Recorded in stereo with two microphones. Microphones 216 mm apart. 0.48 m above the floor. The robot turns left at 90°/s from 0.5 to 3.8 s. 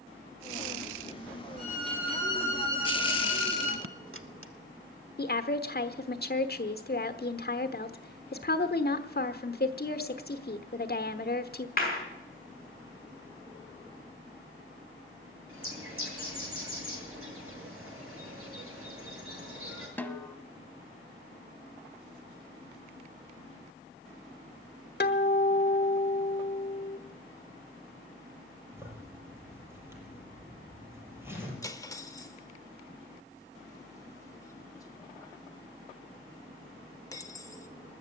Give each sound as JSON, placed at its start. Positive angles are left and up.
{"t": 1.6, "sound": "a violin", "azimuth_deg": -135, "distance_m": 3.5}
{"t": 3.8, "sound": "a dropped coin", "side_deg": -75, "distance_m": 0.8}
{"t": 5.2, "sound": "a woman speaking", "side_deg": 45, "distance_m": 1.1}
{"t": 11.8, "sound": "a clap", "side_deg": 45, "distance_m": 5.0}
{"t": 15.5, "sound": "a bird", "side_deg": -80, "distance_m": 7.5}
{"t": 20.0, "sound": "a snare drum", "side_deg": 10, "distance_m": 0.9}
{"t": 25.0, "sound": "a guitar", "side_deg": 50, "distance_m": 0.9}
{"t": 28.7, "sound": "a zipper", "side_deg": -10, "distance_m": 6.5}
{"t": 31.6, "sound": "cutlery clinking", "side_deg": 15, "distance_m": 1.0}